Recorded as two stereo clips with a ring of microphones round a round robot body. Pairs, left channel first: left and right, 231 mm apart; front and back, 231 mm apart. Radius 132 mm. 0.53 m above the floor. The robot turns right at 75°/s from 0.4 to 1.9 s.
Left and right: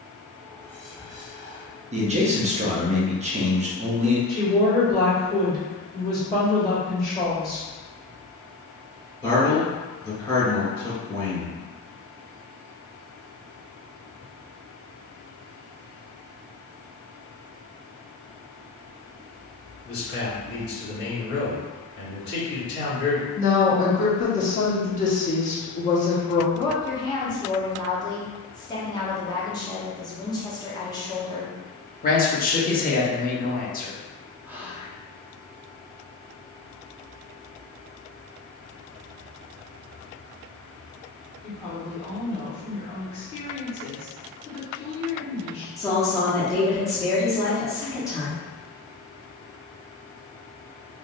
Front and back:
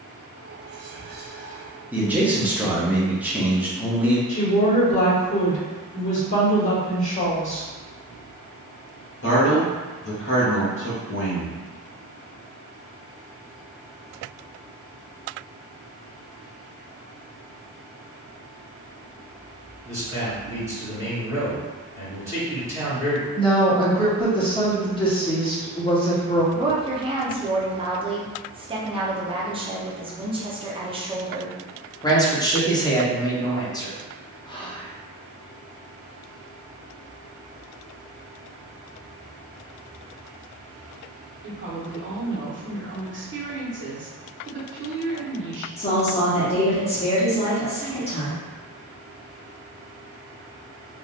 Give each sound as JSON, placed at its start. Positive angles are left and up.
{"t": 0.6, "sound": "whispering", "azimuth_deg": 160, "distance_m": 0.9}
{"t": 1.9, "sound": "a man speaking", "azimuth_deg": -105, "distance_m": 0.7}
{"t": 4.3, "sound": "a woman speaking", "azimuth_deg": 50, "distance_m": 1.8}
{"t": 9.2, "sound": "a man speaking", "azimuth_deg": 25, "distance_m": 1.9}
{"t": 19.9, "sound": "a man speaking", "azimuth_deg": 105, "distance_m": 1.9}
{"t": 23.4, "sound": "a woman speaking", "azimuth_deg": 55, "distance_m": 1.1}
{"t": 26.6, "sound": "a woman speaking", "azimuth_deg": 140, "distance_m": 0.7}
{"t": 32.0, "sound": "a man speaking", "azimuth_deg": 65, "distance_m": 0.9}
{"t": 34.5, "sound": "whispering", "azimuth_deg": -20, "distance_m": 0.8}
{"t": 41.4, "sound": "a woman speaking", "azimuth_deg": 150, "distance_m": 1.2}
{"t": 45.8, "sound": "a woman speaking", "azimuth_deg": 25, "distance_m": 1.1}